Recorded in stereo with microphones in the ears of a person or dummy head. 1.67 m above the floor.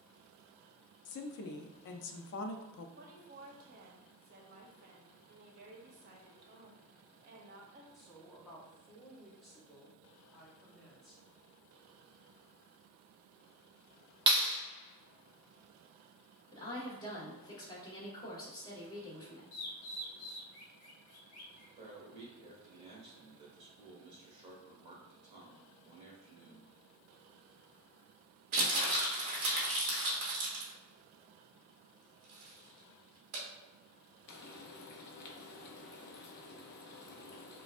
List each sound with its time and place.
1.1 s a woman speaking: 60° left (ahead or behind), 0.5 m
3.0 s a woman speaking: 50° right (ahead or behind), 0.7 m
7.9 s a woman speaking: centre (ahead or behind), 1.2 m
14.3 s a clap: 30° right (ahead or behind), 0.5 m
16.5 s a woman speaking: 20° left (ahead or behind), 1.5 m
19.5 s a bird: 80° left, 0.6 m
21.8 s a man speaking: 25° right (ahead or behind), 1.5 m
28.5 s crumpling: 40° right (ahead or behind), 0.9 m
34.3 s frying: 50° left (ahead or behind), 0.5 m